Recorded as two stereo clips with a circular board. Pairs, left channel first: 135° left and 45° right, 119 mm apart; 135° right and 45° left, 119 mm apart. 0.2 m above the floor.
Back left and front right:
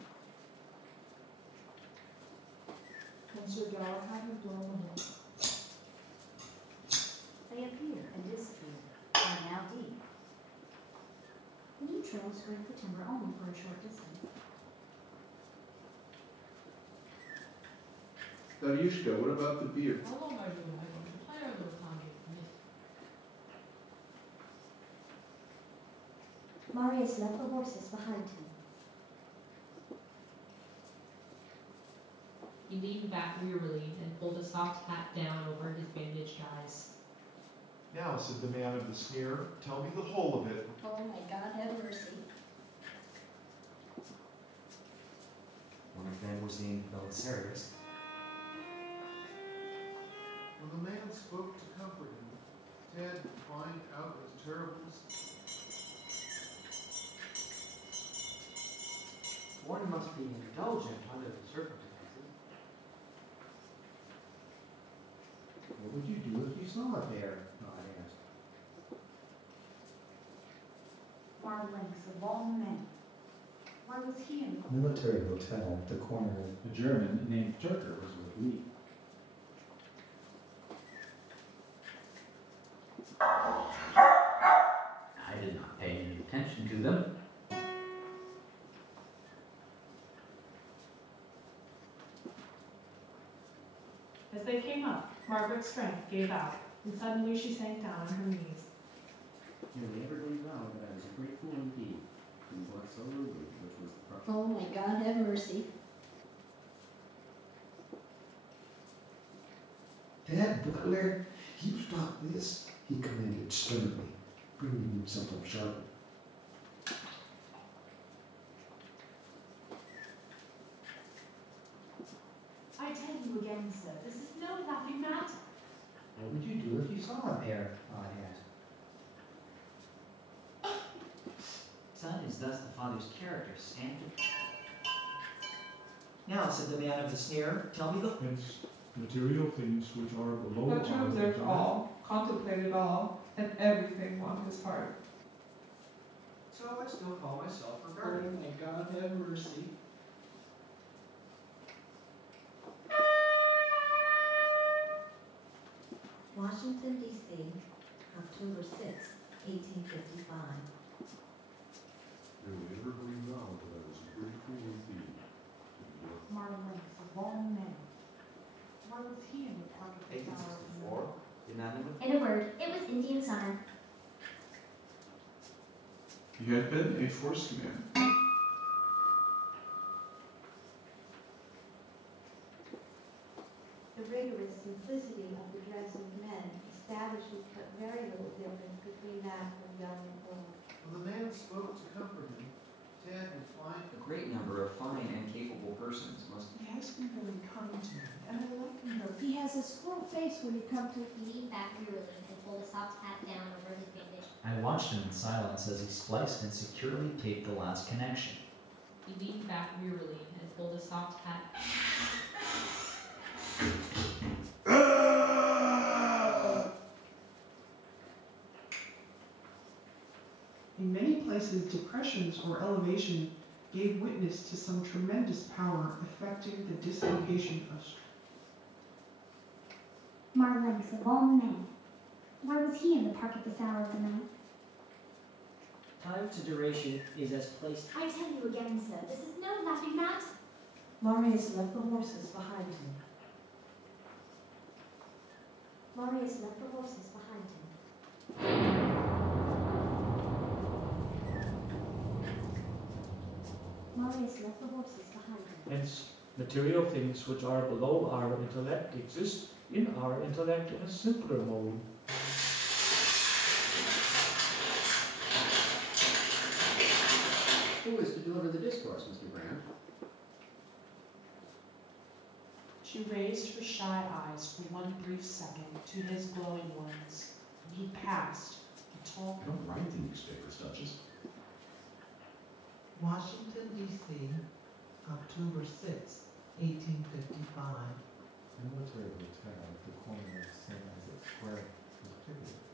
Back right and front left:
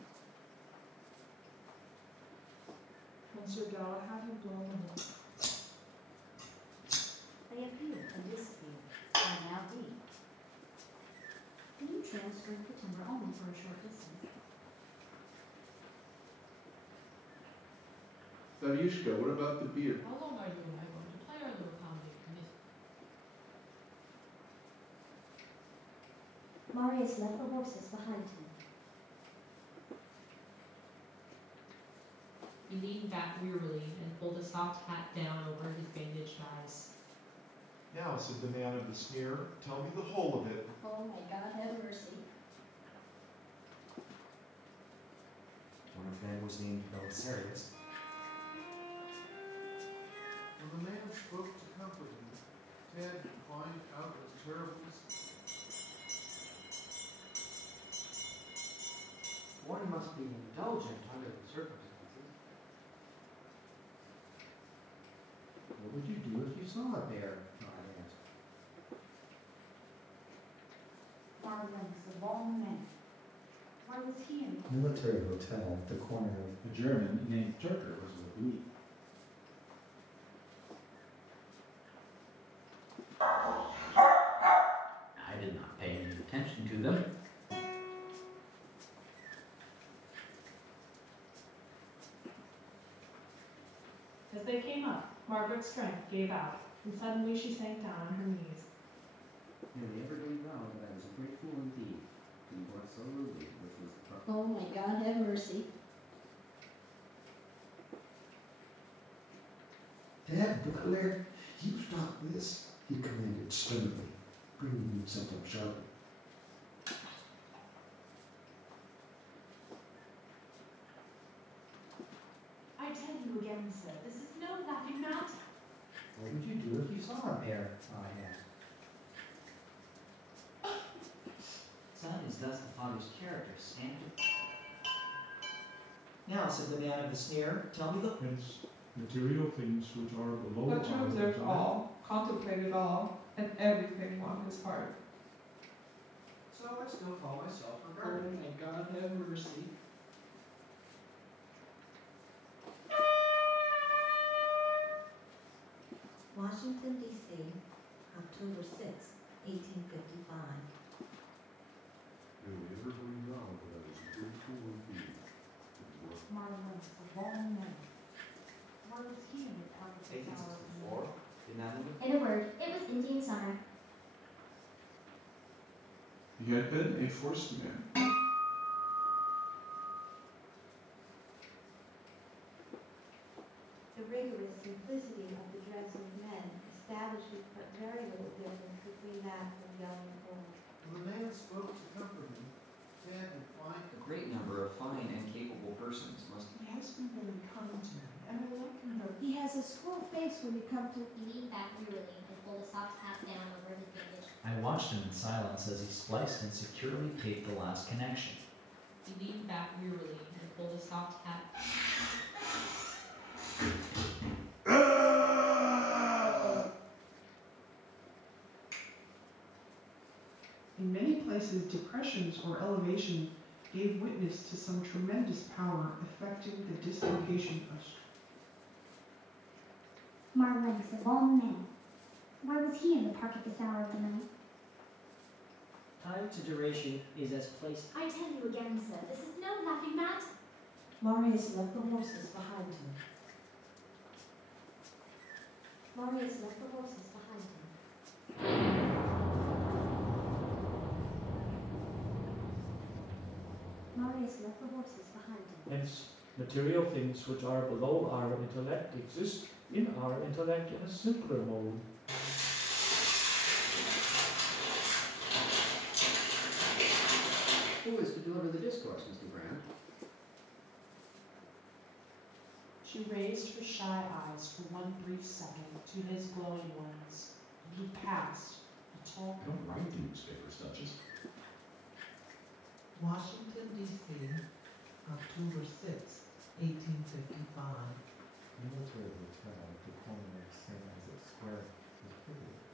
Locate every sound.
3.3 s a woman speaking: 50° right, 1.6 m
5.0 s scissors: 75° right, 1.0 m
7.5 s a woman speaking: 170° right, 1.1 m
9.1 s a clap: 70° left, 0.9 m
11.8 s a woman speaking: 175° left, 1.6 m
18.6 s a man speaking: 125° left, 1.4 m
20.0 s a woman speaking: 35° right, 1.4 m
26.7 s a woman speaking: 110° right, 1.8 m
32.7 s a woman speaking: 50° right, 1.6 m
37.9 s a man speaking: 90° right, 1.0 m
40.8 s a woman speaking: 130° right, 1.0 m
45.9 s a man speaking: 160° right, 1.1 m
47.7 s a violin: 155° left, 2.0 m
50.6 s a man speaking: straight behind, 1.1 m
55.1 s a bell: 95° right, 1.5 m
59.6 s a man speaking: 75° left, 1.0 m
65.8 s a man speaking: 60° right, 1.8 m
71.4 s a woman speaking: 60° left, 1.0 m
74.7 s a man speaking: 160° left, 1.9 m
76.6 s a man speaking: 100° right, 1.5 m
83.2 s a dog barking: 60° left, 1.0 m
85.2 s a man speaking: 130° left, 1.0 m
87.5 s a guitar: 80° right, 2.0 m
94.3 s a woman speaking: 75° left, 1.8 m
99.7 s a man speaking: 95° right, 1.5 m
104.3 s a woman speaking: 145° right, 1.6 m
110.3 s a man speaking: 130° right, 1.3 m
116.9 s a splash: 85° left, 1.7 m
122.8 s a woman speaking: 120° left, 1.5 m
126.2 s a man speaking: 160° right, 1.5 m
130.6 s crying: 120° right, 1.5 m
131.9 s a man speaking: 65° left, 1.4 m
134.2 s a chime: 40° right, 0.9 m
136.3 s a man speaking: 120° right, 1.6 m
138.2 s a man speaking: 135° left, 2 m
140.7 s a woman speaking: 35° right, 1.5 m
146.5 s a man speaking: 135° right, 2 m
148.0 s a woman speaking: 155° left, 1.9 m
152.9 s a trumpet: 75° left, 1.5 m
156.3 s a woman speaking: 155° left, 2 m
162.4 s a man speaking: 85° right, 2 m
166.3 s a woman speaking: 155° right, 1.1 m
170.1 s a man speaking: 85° left, 1.3 m
172.0 s a woman speaking: 25° left, 1.4 m
176.4 s a man speaking: 80° left, 1.5 m
177.9 s a guitar: 140° right, 1.1 m
184.0 s a woman speaking: 5° right, 1.1 m
190.8 s a man speaking: 135° right, 2.0 m
193.9 s a man speaking: 150° left, 1.0 m
196.5 s a woman speaking: 150° right, 1.0 m
199.2 s a woman speaking: 55° right, 1.3 m
201.2 s a woman speaking: 5° left, 1.5 m
204.4 s a man speaking: 5° right, 1.1 m
209.1 s a woman speaking: 135° left, 1.4 m
211.5 s a cupboard door: 110° right, 1.0 m
214.7 s a shout: 65° right, 1.1 m
218.7 s a finger snap: 95° right, 1.9 m
220.8 s a woman speaking: 30° right, 1.6 m
227.0 s a piano: 100° left, 1.6 m
230.3 s a woman speaking: 85° right, 1.6 m
236.0 s a man speaking: 80° right, 1.4 m
237.9 s a woman speaking: 85° right, 1.6 m
241.0 s a woman speaking: 120° right, 2 m
245.9 s a woman speaking: 170° left, 1.1 m
248.3 s an explosion: 95° right, 1.9 m
253.9 s a woman speaking: 55° right, 1.8 m
255.7 s a man speaking: 125° right, 1.8 m
262.1 s dishes clattering: 145° right, 1.9 m
267.8 s a man speaking: 75° right, 2 m
272.8 s a woman speaking: 30° left, 1.0 m
279.4 s a man speaking: straight behind, 1.6 m
282.9 s a woman speaking: 160° right, 1.8 m
288.6 s a man speaking: 45° right, 1.6 m